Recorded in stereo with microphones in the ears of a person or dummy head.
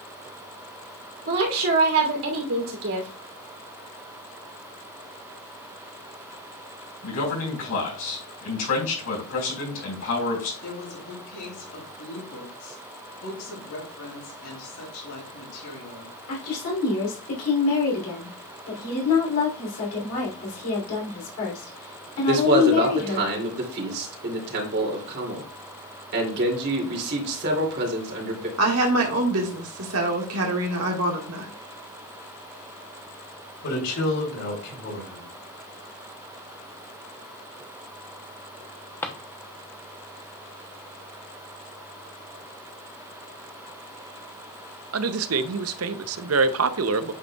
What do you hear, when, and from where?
1.3 s a woman speaking: 75° right (ahead or behind), 3 m
7.0 s a man speaking: 85° left, 5 m
10.6 s a woman speaking: 85° left, 5 m
16.3 s a woman speaking: 85° left, 3 m
22.3 s a man speaking: 55° right (ahead or behind), 2.5 m
28.6 s a woman speaking: 75° right (ahead or behind), 1.6 m
33.6 s a man speaking: 65° left (ahead or behind), 3.5 m
39.0 s a drawer: 10° left (ahead or behind), 0.7 m
44.9 s a woman speaking: 70° right (ahead or behind), 0.6 m